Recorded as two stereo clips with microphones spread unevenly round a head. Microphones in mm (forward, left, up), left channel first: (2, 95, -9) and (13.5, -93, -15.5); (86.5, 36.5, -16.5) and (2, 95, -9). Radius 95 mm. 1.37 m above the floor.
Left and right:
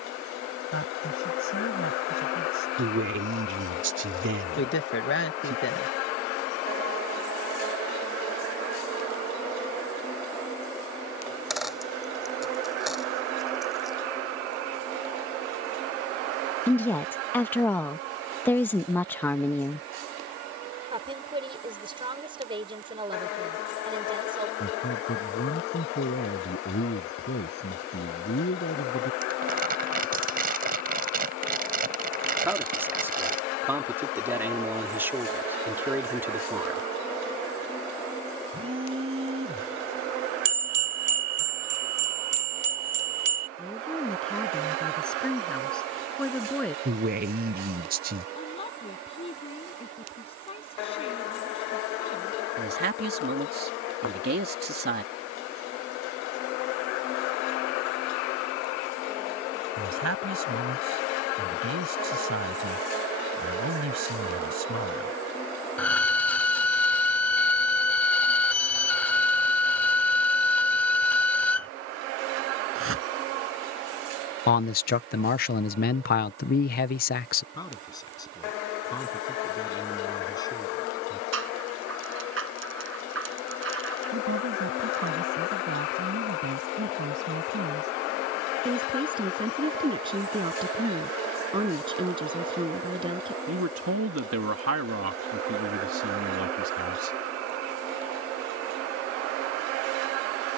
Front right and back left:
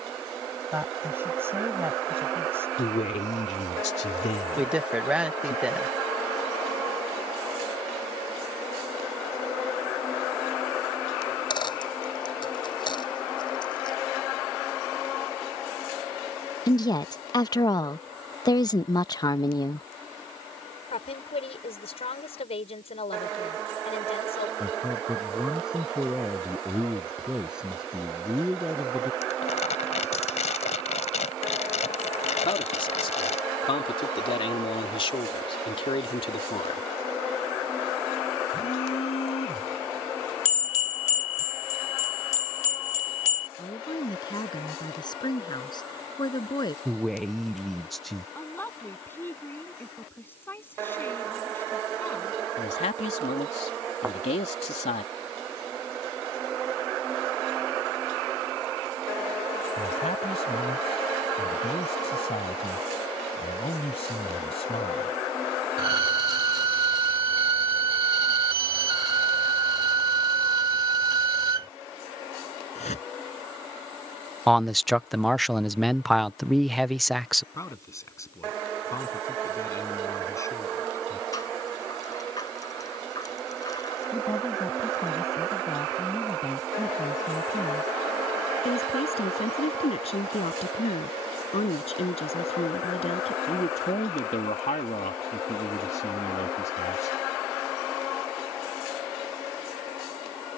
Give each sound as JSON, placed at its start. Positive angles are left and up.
{"t": 0.7, "sound": "a woman speaking", "azimuth_deg": 80}
{"t": 2.8, "sound": "a man speaking", "azimuth_deg": -65}
{"t": 4.6, "sound": "a man speaking", "azimuth_deg": 65}
{"t": 11.3, "sound": "a dropped coin", "azimuth_deg": 5}
{"t": 16.7, "sound": "a woman speaking", "azimuth_deg": 15}
{"t": 20.9, "sound": "a woman speaking", "azimuth_deg": -20}
{"t": 24.6, "sound": "a man speaking", "azimuth_deg": 65}
{"t": 29.2, "sound": "crumpling", "azimuth_deg": -45}
{"t": 32.4, "sound": "a man speaking", "azimuth_deg": -5}
{"t": 38.5, "sound": "a phone buzzing", "azimuth_deg": -25}
{"t": 40.5, "sound": "a bell", "azimuth_deg": -60}
{"t": 43.6, "sound": "a woman speaking", "azimuth_deg": 10}
{"t": 46.9, "sound": "a man speaking", "azimuth_deg": -120}
{"t": 48.4, "sound": "a woman speaking", "azimuth_deg": 35}
{"t": 52.6, "sound": "a man speaking", "azimuth_deg": -50}
{"t": 54.0, "sound": "a thud", "azimuth_deg": 75}
{"t": 59.8, "sound": "a man speaking", "azimuth_deg": -90}
{"t": 65.8, "sound": "a violin", "azimuth_deg": 175}
{"t": 72.8, "sound": "a whoosh", "azimuth_deg": -75}
{"t": 74.5, "sound": "a man speaking", "azimuth_deg": 55}
{"t": 77.5, "sound": "a man speaking", "azimuth_deg": 25}
{"t": 81.3, "sound": "a rattle", "azimuth_deg": -105}
{"t": 84.1, "sound": "a woman speaking", "azimuth_deg": -105}
{"t": 88.7, "sound": "a woman speaking", "azimuth_deg": -20}
{"t": 93.5, "sound": "a man speaking", "azimuth_deg": -80}